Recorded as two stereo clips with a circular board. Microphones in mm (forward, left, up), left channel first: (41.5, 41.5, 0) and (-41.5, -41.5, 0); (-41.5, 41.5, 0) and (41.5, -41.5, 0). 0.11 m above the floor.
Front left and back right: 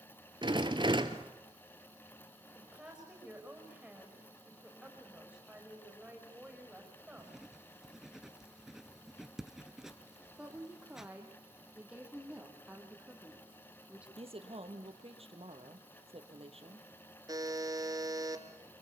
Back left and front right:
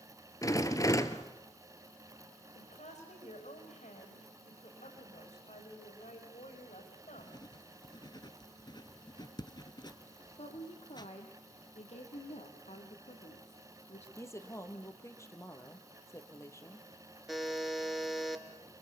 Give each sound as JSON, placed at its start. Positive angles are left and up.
{"t": 0.4, "sound": "a rattle", "azimuth_deg": -170, "distance_m": 1.3}
{"t": 2.5, "sound": "a woman speaking", "azimuth_deg": 140, "distance_m": 8.0}
{"t": 7.2, "sound": "writing", "azimuth_deg": 140, "distance_m": 1.0}
{"t": 10.4, "sound": "a woman speaking", "azimuth_deg": 145, "distance_m": 4.0}
{"t": 14.2, "sound": "a woman speaking", "azimuth_deg": -160, "distance_m": 2.5}
{"t": 17.3, "sound": "a buzzer", "azimuth_deg": -135, "distance_m": 1.8}